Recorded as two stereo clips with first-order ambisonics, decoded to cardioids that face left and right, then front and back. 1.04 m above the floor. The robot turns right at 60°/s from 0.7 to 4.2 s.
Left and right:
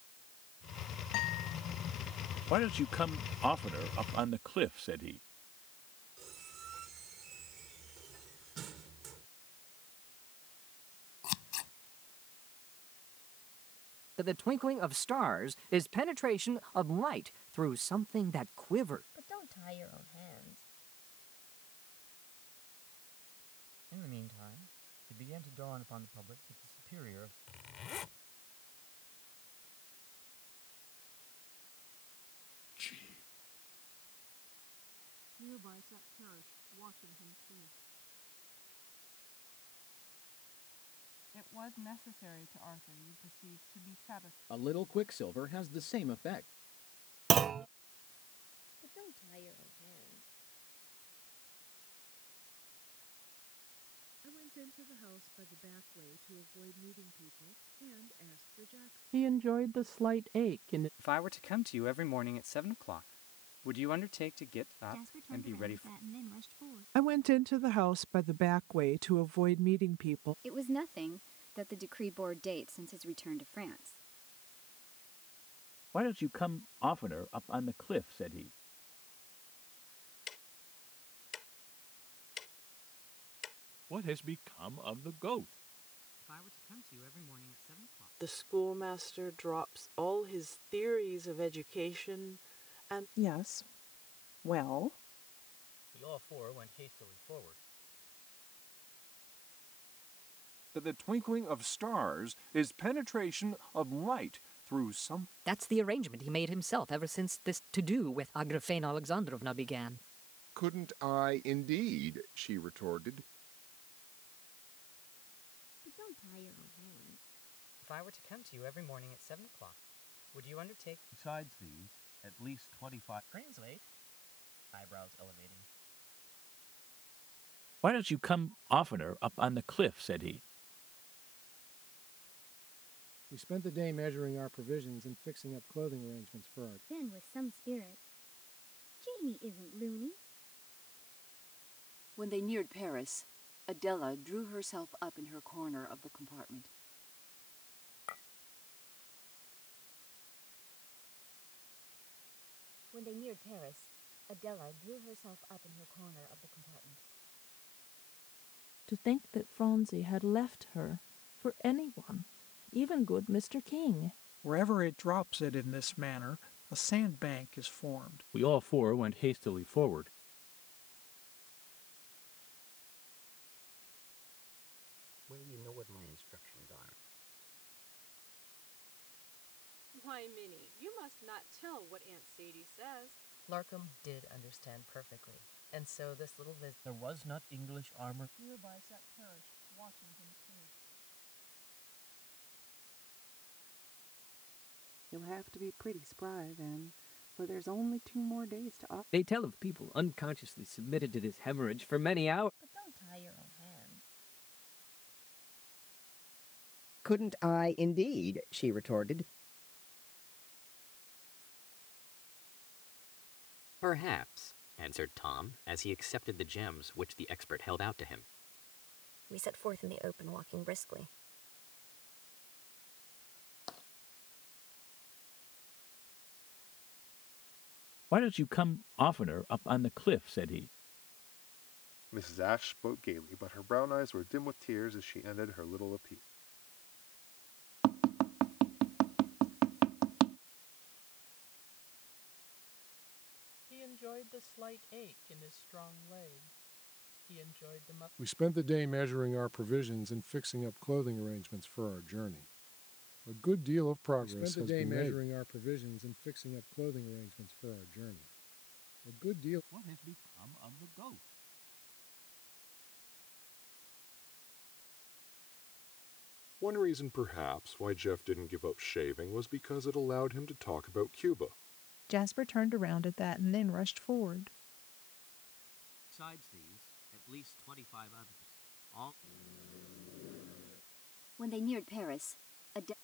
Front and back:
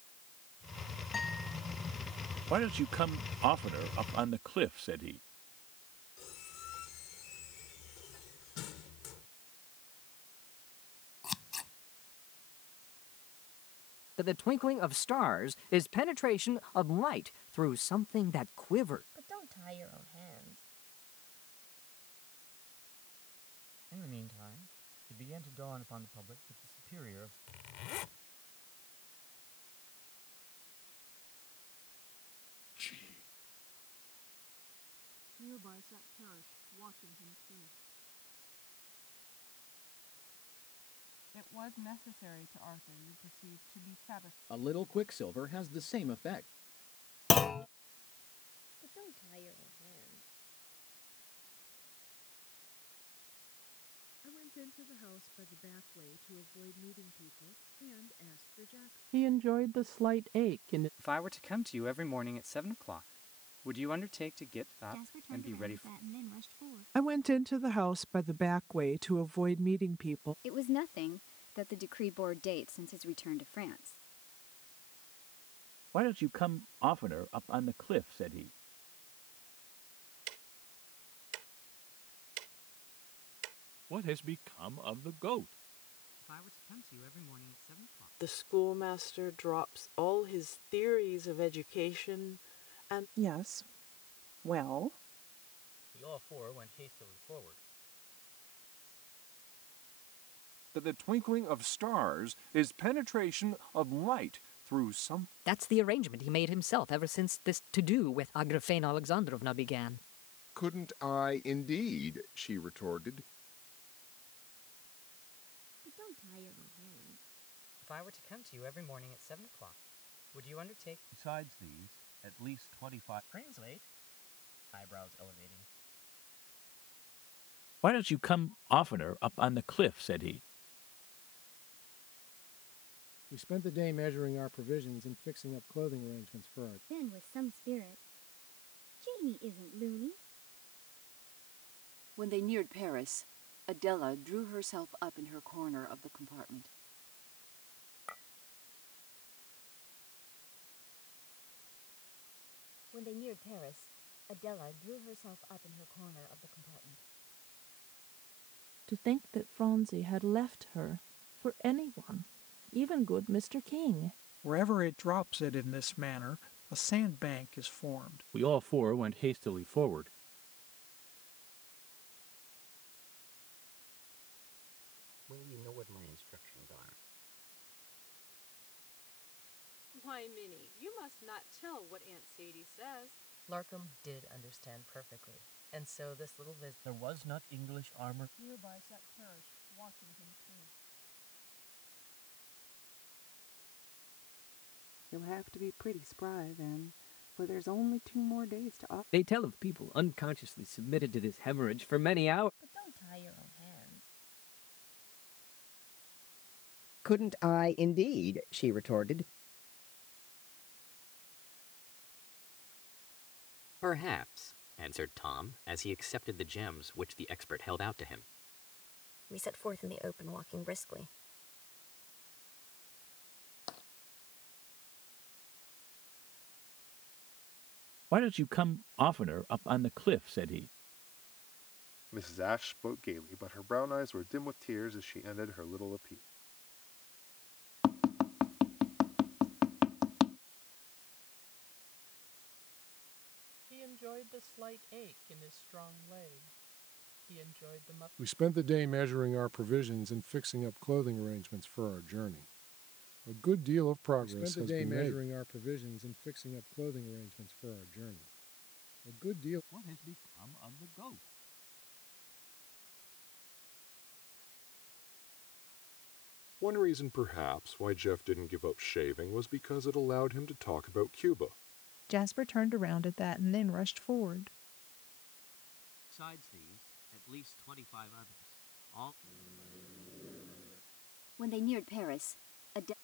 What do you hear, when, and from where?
1.1 s a guitar: 75° left; by 1.6 s 100° left
2.5 s a man speaking: 125° left; by 5.2 s 135° right
6.2 s a squeak: 35° right
11.2 s scissors: 70° left
14.2 s a man speaking: 35° right
19.1 s a woman speaking: 125° left
23.9 s a man speaking: 110° right
27.5 s a zipper: 30° left
32.8 s whispering: 45° left
35.4 s a woman speaking: 125° right
41.3 s a woman speaking: 25° left
44.5 s a man speaking: 50° left
47.3 s a clunk: 55° right
48.8 s a woman speaking: 50° left
54.2 s a woman speaking: 40° right
59.1 s a woman speaking: 145° right
61.0 s a man speaking: 80° left
64.9 s a woman speaking: 145° right
67.0 s a woman speaking: 100° right
70.4 s a woman speaking: 15° right
75.9 s a man speaking: 175° left
80.3 s ticking: 160° left
83.9 s a man speaking: 150° right
86.2 s a man speaking: 5° left
88.2 s a woman speaking: 10° right
93.2 s a woman speaking: 130° left
95.9 s a man speaking: 65° left
100.8 s a man speaking: 160° right
105.5 s a man speaking: 15° right
110.6 s a man speaking: 65° right
115.8 s a woman speaking: 125° left
117.8 s a man speaking: 70° left
121.1 s a man speaking: 165° left
123.3 s a man speaking: 55° right
127.8 s a man speaking: 35° right
133.3 s a man speaking: 30° right
136.9 s a woman speaking: 170° right
142.2 s a woman speaking: straight behind
148.1 s a clink: 85° left
152.9 s a woman speaking: 35° right
158.9 s a woman speaking: 140° left
164.4 s a man speaking: 45° left
168.3 s a man speaking: 130° left
175.3 s a man speaking: 160° right
179.9 s a woman speaking: 60° right
183.5 s a woman speaking: 90° left
186.8 s a man speaking: 160° right
188.4 s a woman speaking: 45° right
195.1 s a woman speaking: 15° right
199.1 s a man speaking: 20° left
202.6 s a woman speaking: 5° right
207.1 s a man speaking: 15° left
213.8 s a man speaking: 60° left
219.3 s a woman speaking: 75° right
223.7 s tapping: 25° left
228.1 s a man speaking: 140° left
232.1 s a man speaking: 70° left
237.8 s tapping: 60° right
243.7 s a woman speaking: 140° left
248.2 s a man speaking: 170° right
254.2 s a man speaking: 65° left
259.7 s a man speaking: 70° right
266.6 s a man speaking: 25° left
272.1 s a woman speaking: 45° left
276.1 s a man speaking: 30° left
279.2 s a microwave: 85° left
281.4 s a woman speaking: 20° left